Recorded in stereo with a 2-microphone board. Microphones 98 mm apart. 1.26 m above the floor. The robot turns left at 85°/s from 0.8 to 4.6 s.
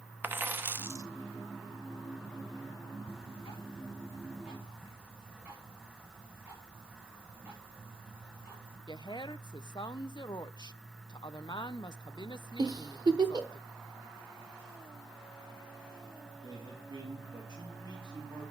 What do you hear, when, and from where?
0.2 s a dropped coin: 20° right (ahead or behind), 0.7 m; by 1.1 s 35° right (ahead or behind), 0.7 m
3.1 s ticking: 115° left, 6.5 m; by 8.8 s 15° right, 6.5 m
8.9 s a woman speaking: 45° left (ahead or behind), 0.5 m
12.6 s a giggle: 40° right (ahead or behind), 1.2 m
16.4 s a man speaking: 50° right (ahead or behind), 3.5 m